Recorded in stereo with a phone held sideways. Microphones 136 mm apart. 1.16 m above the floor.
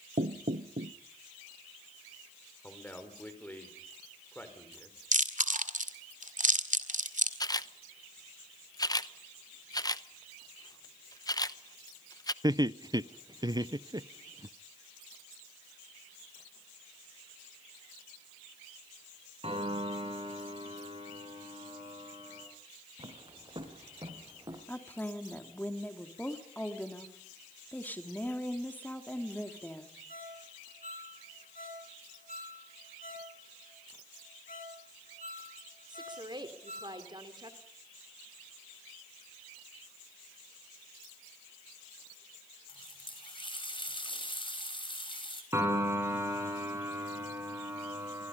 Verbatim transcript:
Home down quickly, quietly, yes. I planned that when they were both old enough, they should marry in the South and live there. Six or eight, replied Johnny Chuck.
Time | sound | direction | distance
0.2 | knocking | 75° right (ahead or behind) | 0.8 m
2.6 | a man speaking | 15° left (ahead or behind) | 5 m
5.1 | chewing | 65° right (ahead or behind) | 1.9 m
7.4 | a camera shutter | 25° left (ahead or behind) | 0.8 m
12.4 | laughter | 30° right (ahead or behind) | 0.5 m
19.4 | a piano | 45° right (ahead or behind) | 6.5 m
23.0 | footsteps | 40° right (ahead or behind) | 4 m
24.7 | a woman speaking | 15° left (ahead or behind) | 3 m
30.1 | a ringtone | 90° left | 9 m
35.9 | a woman speaking | 35° right (ahead or behind) | 3 m
42.7 | a running tap | 35° left (ahead or behind) | 3.5 m
45.5 | a piano | 20° right (ahead or behind) | 4 m